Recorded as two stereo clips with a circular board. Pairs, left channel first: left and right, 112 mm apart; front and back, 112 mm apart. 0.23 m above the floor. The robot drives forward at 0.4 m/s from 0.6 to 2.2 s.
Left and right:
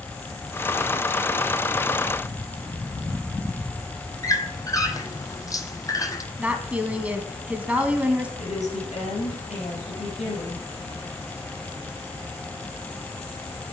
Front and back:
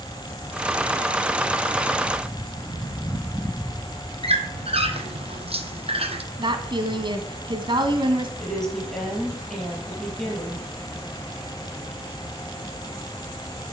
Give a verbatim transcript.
That feeling is his value and risk. It is the end and the beginning.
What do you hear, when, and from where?
4.2 s a squeak: 150° left, 1.0 m
6.4 s a woman speaking: 165° right, 1.6 m
8.4 s a woman speaking: 85° left, 6.5 m